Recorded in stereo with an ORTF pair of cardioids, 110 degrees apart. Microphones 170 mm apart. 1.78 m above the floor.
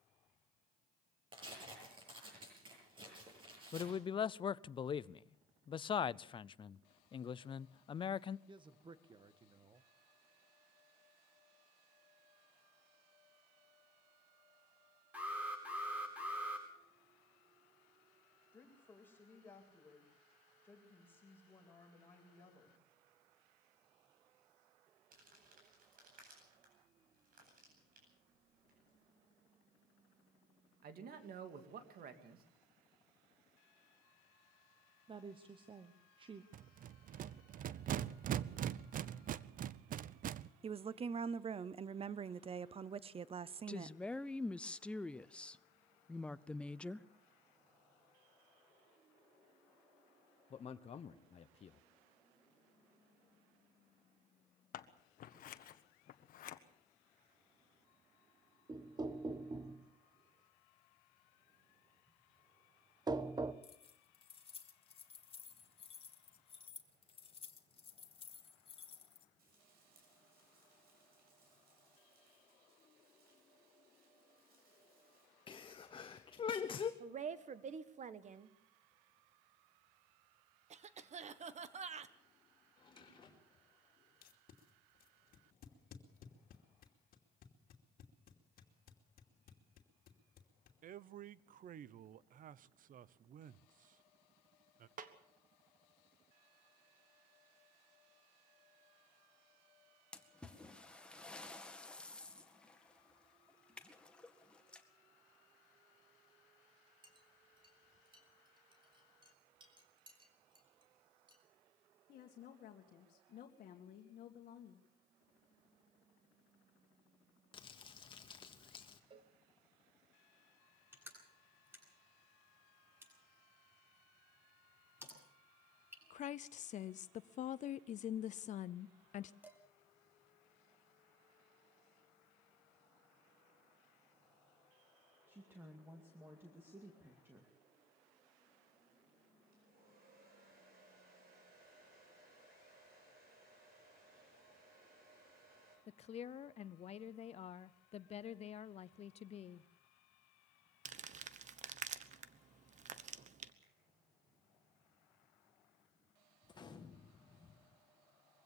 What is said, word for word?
But it would be less work to believe me. Besides, Frenchman, Englishman, American... He has a brickyard, you know. Drink first and eat afterward. Judkins seized one arm and I the other. I do not know with what correctness. That is to say, she. He was looking round the room and remembering the day upon which he had last seen it. 'Tis very mysterious, remarked the Major. But Montgomery, I appeal. Hooray for Biddy Flanagan. Every cradle asks us whence. Uh, He has no relatives, no family, no belonging. Christ says the Father is in the Son, and she turned once more to the city picture. The clearer and whiter they are, the better they are likely to be.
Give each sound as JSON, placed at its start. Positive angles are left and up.
{"t": 1.3, "sound": "tearing paper", "azimuth_deg": -30, "distance_m": 9.0}
{"t": 3.7, "sound": "a man speaking", "azimuth_deg": 30, "distance_m": 0.5}
{"t": 8.5, "sound": "a man speaking", "azimuth_deg": -30, "distance_m": 1.6}
{"t": 15.1, "sound": "an alarm", "azimuth_deg": -10, "distance_m": 8.5}
{"t": 18.5, "sound": "a woman speaking", "azimuth_deg": 10, "distance_m": 7.5}
{"t": 25.1, "sound": "crumpling", "azimuth_deg": -55, "distance_m": 9.5}
{"t": 30.8, "sound": "a man speaking", "azimuth_deg": -60, "distance_m": 2.5}
{"t": 35.1, "sound": "a woman speaking", "azimuth_deg": -30, "distance_m": 1.1}
{"t": 36.5, "sound": "a rattle", "azimuth_deg": -55, "distance_m": 0.6}
{"t": 40.6, "sound": "a woman speaking", "azimuth_deg": -35, "distance_m": 0.8}
{"t": 43.7, "sound": "a woman speaking", "azimuth_deg": 5, "distance_m": 0.6}
{"t": 50.5, "sound": "a man speaking", "azimuth_deg": 40, "distance_m": 1.1}
{"t": 54.7, "sound": "scissors", "azimuth_deg": 55, "distance_m": 1.5}
{"t": 58.7, "sound": "knocking", "azimuth_deg": -25, "distance_m": 1.2}
{"t": 63.6, "sound": "keys jangling", "azimuth_deg": 35, "distance_m": 2.0}
{"t": 69.4, "sound": "frying", "azimuth_deg": -60, "distance_m": 8.0}
{"t": 75.5, "sound": "a sneeze", "azimuth_deg": 30, "distance_m": 1.0}
{"t": 77.0, "sound": "a woman speaking", "azimuth_deg": -45, "distance_m": 1.4}
{"t": 80.7, "sound": "a cough", "azimuth_deg": -40, "distance_m": 1.6}
{"t": 82.8, "sound": "a drawer", "azimuth_deg": 30, "distance_m": 4.0}
{"t": 84.2, "sound": "tape being pulled", "azimuth_deg": 60, "distance_m": 2.5}
{"t": 90.8, "sound": "a man speaking", "azimuth_deg": -55, "distance_m": 0.8}
{"t": 95.0, "sound": "a snare drum", "azimuth_deg": -55, "distance_m": 1.6}
{"t": 100.1, "sound": "a splash", "azimuth_deg": 5, "distance_m": 1.9}
{"t": 107.0, "sound": "a clink", "azimuth_deg": -30, "distance_m": 4.0}
{"t": 112.1, "sound": "a woman speaking", "azimuth_deg": 55, "distance_m": 2.0}
{"t": 117.5, "sound": "crumpling", "azimuth_deg": 30, "distance_m": 1.9}
{"t": 119.1, "sound": "a cowbell", "azimuth_deg": -35, "distance_m": 1.4}
{"t": 120.9, "sound": "crushing", "azimuth_deg": -15, "distance_m": 9.0}
{"t": 126.1, "sound": "a woman speaking", "azimuth_deg": 50, "distance_m": 0.6}
{"t": 129.4, "sound": "dishes clattering", "azimuth_deg": -10, "distance_m": 2.5}
{"t": 135.3, "sound": "a woman speaking", "azimuth_deg": -15, "distance_m": 2.5}
{"t": 139.5, "sound": "a hair dryer", "azimuth_deg": -60, "distance_m": 9.0}
{"t": 145.9, "sound": "a woman speaking", "azimuth_deg": 40, "distance_m": 0.6}
{"t": 150.8, "sound": "crumpling", "azimuth_deg": -45, "distance_m": 1.2}
{"t": 153.6, "sound": "a finger snap", "azimuth_deg": -40, "distance_m": 10.0}
{"t": 156.4, "sound": "a gunshot", "azimuth_deg": 25, "distance_m": 1.8}